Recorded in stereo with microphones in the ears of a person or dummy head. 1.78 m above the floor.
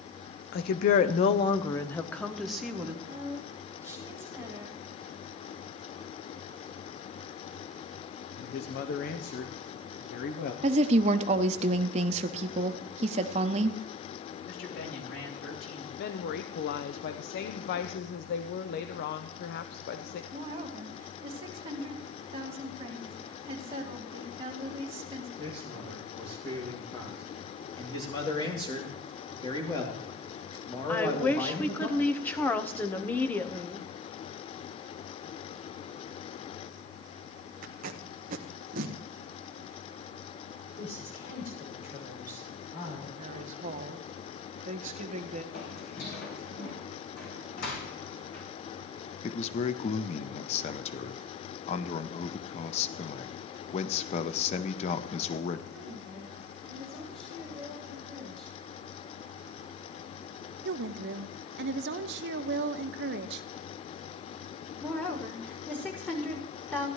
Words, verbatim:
I could bear it no longer and have come to see what it... Oh, it's better. His mother answered, very well. As if you weren't always doing things for people, he said fondly. Mister Benyon ran thirteen. Men were equalized by the same vices as they were later on, perhaps by the same... Moreover, the six hundred thousand francs had settled the elderly spinster. His mother was failing fast. And his mother answered, very well. Tomorrow I, I wish we could leave Charleston immediately. This is Canterbury, Traverse. Ah, Mary's Hall. Thanksgiving Day. It was very gloomy in that cemetery, under an overcast sky, whence fell a semi-darkness already. He'll win through, and of his own sheer will and courage. Moreover, the six hundred thousand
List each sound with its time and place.
0.5 s a woman speaking: 65° left (ahead or behind), 0.8 m; by 3.0 s 10° right (ahead or behind), 1.2 m
3.0 s a woman speaking: 40° left (ahead or behind), 7 m
8.4 s a man speaking: 60° left (ahead or behind), 0.8 m
10.6 s a woman speaking: 40° right (ahead or behind), 0.7 m
14.4 s a man speaking: 85° left, 3.5 m
16.0 s a woman speaking: 60° left (ahead or behind), 0.7 m
20.3 s a woman speaking: 30° right (ahead or behind), 2.5 m
25.4 s a man speaking: 15° left (ahead or behind), 2.5 m
27.8 s a man speaking: 25° left (ahead or behind), 3 m
30.9 s a woman speaking: 10° left (ahead or behind), 0.9 m
37.6 s tape being pulled: 55° right (ahead or behind), 1.0 m
40.8 s a woman speaking: 45° left (ahead or behind), 6.5 m
43.2 s a woman speaking: 45° right (ahead or behind), 1.2 m
45.5 s footsteps: 60° left (ahead or behind), 4.5 m; by 48.4 s 70° left (ahead or behind), 6.5 m
49.2 s a man speaking: 40° left (ahead or behind), 0.8 m
55.7 s a woman speaking: 70° left (ahead or behind), 8.5 m
60.6 s a woman speaking: 70° right (ahead or behind), 0.7 m
64.8 s a woman speaking: 10° left (ahead or behind), 5 m